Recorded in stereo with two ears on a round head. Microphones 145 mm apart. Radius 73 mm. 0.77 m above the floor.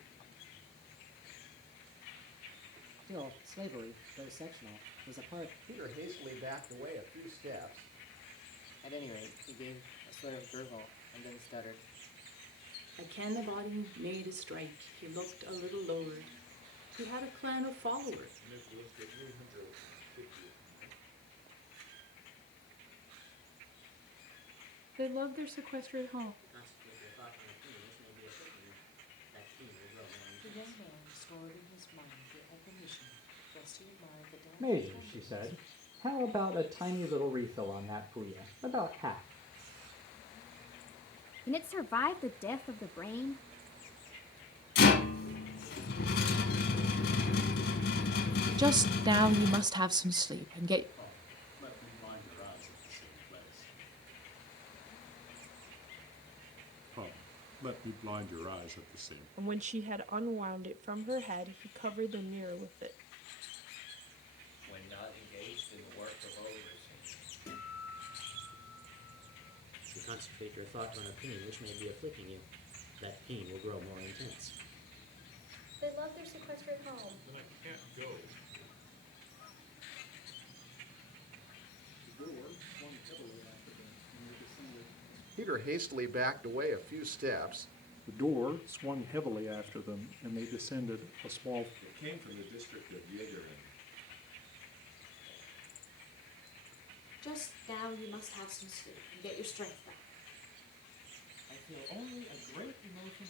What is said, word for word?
You know, slavery, very sectional, was a part. Peter hastily backed away a few steps. At any rate, he gave a sort of gurgle and then stuttered. A Cannabody made a strike. He looked a little lowered. He had a clan of followers. They loved their sequestered home. The young man stored in his mind the admonition, thus he admired the damage. Maybe, she said. How about a tiny little refill on that Puya? About half. Can it survive the death of the brain? Just now you must have some sleep and get... Oh, let me blind your eyes at the same place. Oh, let me blind your eyes at the same place. And when she had unwound it from her head, he covered the mirror with it. When not engaged in the work of others. You concentrate your thought on a pain which may be afflicting you. That pain will grow more intense. They love their sequestered home. Then I can't go. Peter hastily backed away a few steps. The door swung heavily after them, and they descended a small... It came from the district of Yegeren. Just now you must have some sleep and get your strength back. I feel only a great emotion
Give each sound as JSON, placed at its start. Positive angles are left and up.
{"t": 3.1, "sound": "a man speaking", "side_deg": -25, "distance_m": 1.2}
{"t": 5.7, "sound": "a man speaking", "side_deg": -55, "distance_m": 1.7}
{"t": 8.8, "sound": "a man speaking", "side_deg": 30, "distance_m": 1.7}
{"t": 13.0, "sound": "a woman speaking", "side_deg": -75, "distance_m": 2.5}
{"t": 18.4, "sound": "a man speaking", "side_deg": -85, "distance_m": 9.0}
{"t": 25.0, "sound": "a woman speaking", "side_deg": -55, "distance_m": 1.6}
{"t": 26.4, "sound": "a man speaking", "side_deg": -85, "distance_m": 9.0}
{"t": 30.4, "sound": "a woman speaking", "side_deg": 25, "distance_m": 3.0}
{"t": 34.6, "sound": "a man speaking", "side_deg": -25, "distance_m": 1.6}
{"t": 41.5, "sound": "a woman speaking", "side_deg": 15, "distance_m": 0.8}
{"t": 44.8, "sound": "a rattle", "side_deg": 60, "distance_m": 4.5}
{"t": 48.6, "sound": "a woman speaking", "side_deg": -25, "distance_m": 0.7}
{"t": 50.9, "sound": "a man speaking", "side_deg": 20, "distance_m": 8.5}
{"t": 56.9, "sound": "a man speaking", "side_deg": -35, "distance_m": 1.7}
{"t": 59.4, "sound": "a woman speaking", "side_deg": -45, "distance_m": 0.6}
{"t": 64.7, "sound": "a man speaking", "side_deg": 40, "distance_m": 4.5}
{"t": 67.5, "sound": "a guitar", "side_deg": 15, "distance_m": 4.5}
{"t": 70.0, "sound": "a man speaking", "side_deg": -45, "distance_m": 2.5}
{"t": 75.8, "sound": "a woman speaking", "side_deg": -70, "distance_m": 3.5}
{"t": 77.2, "sound": "a man speaking", "side_deg": -55, "distance_m": 3.0}
{"t": 82.1, "sound": "a man speaking", "side_deg": 15, "distance_m": 7.5}
{"t": 85.4, "sound": "a man speaking", "side_deg": -55, "distance_m": 1.4}
{"t": 88.1, "sound": "a man speaking", "side_deg": -15, "distance_m": 1.3}
{"t": 91.8, "sound": "a man speaking", "side_deg": -75, "distance_m": 9.0}
{"t": 97.2, "sound": "a woman speaking", "side_deg": 25, "distance_m": 7.0}
{"t": 101.5, "sound": "a man speaking", "side_deg": -35, "distance_m": 5.5}